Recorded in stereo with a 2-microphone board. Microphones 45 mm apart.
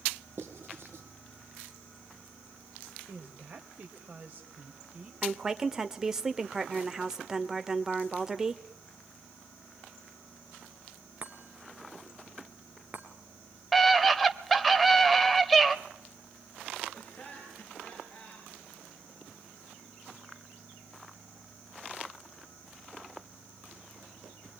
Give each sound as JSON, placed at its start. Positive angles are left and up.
{"t": 0.4, "sound": "writing", "side_deg": -60, "distance_m": 6.0}
{"t": 3.1, "sound": "a woman speaking", "side_deg": -40, "distance_m": 2.0}
{"t": 5.2, "sound": "a woman speaking", "side_deg": -15, "distance_m": 1.2}
{"t": 11.2, "sound": "a chime", "side_deg": -35, "distance_m": 2.0}
{"t": 13.7, "sound": "a scream", "side_deg": 0, "distance_m": 1.2}
{"t": 16.9, "sound": "laughter", "side_deg": 25, "distance_m": 6.5}